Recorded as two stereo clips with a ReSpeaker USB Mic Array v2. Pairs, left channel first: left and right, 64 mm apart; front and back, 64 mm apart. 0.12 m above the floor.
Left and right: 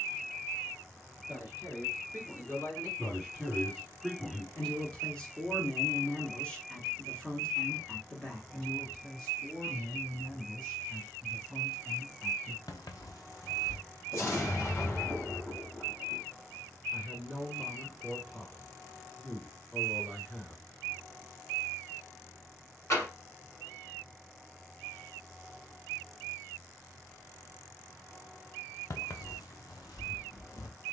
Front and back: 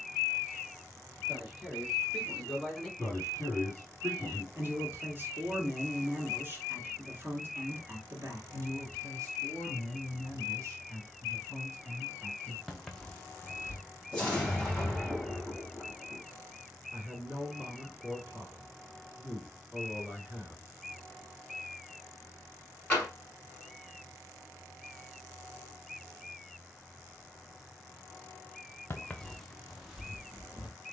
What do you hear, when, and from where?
1.3 s a man speaking: 100° left, 2.0 m; by 2.9 s 75° left, 1.2 m
3.0 s a man speaking: 170° left, 2 m
4.5 s a man speaking: 160° left, 1.3 m
8.5 s a man speaking: 160° left, 2.5 m
12.7 s footsteps: 85° left, 0.8 m; by 13.8 s 45° left, 0.7 m
14.1 s an explosion: 65° left, 2.5 m
16.9 s a man speaking: 150° left, 1.7 m
22.9 s tapping: 65° left, 2.5 m
28.9 s footsteps: 55° left, 0.5 m; by 30.7 s 100° left, 1.7 m